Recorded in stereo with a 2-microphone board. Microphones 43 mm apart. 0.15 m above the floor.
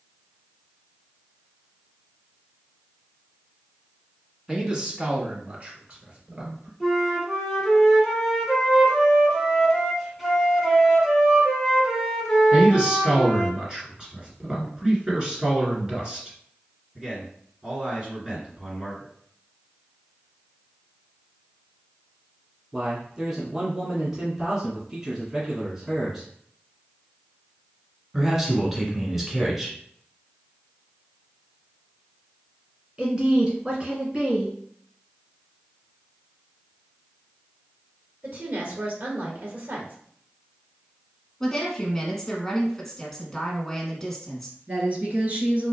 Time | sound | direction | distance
4.5 | a man speaking | 20° right (ahead or behind) | 1.2 m
6.8 | a flute | 5° right (ahead or behind) | 1.5 m
12.5 | a man speaking | 30° right (ahead or behind) | 1.7 m
16.9 | a man speaking | 25° right (ahead or behind) | 1.9 m
22.7 | a man speaking | 15° right (ahead or behind) | 1.7 m
28.1 | a man speaking | 5° right (ahead or behind) | 1.1 m
33.0 | a woman speaking | 25° right (ahead or behind) | 2.0 m
38.2 | a woman speaking | 55° right (ahead or behind) | 2.5 m
41.4 | a woman speaking | 5° left (ahead or behind) | 1.3 m
44.7 | a woman speaking | 40° right (ahead or behind) | 2 m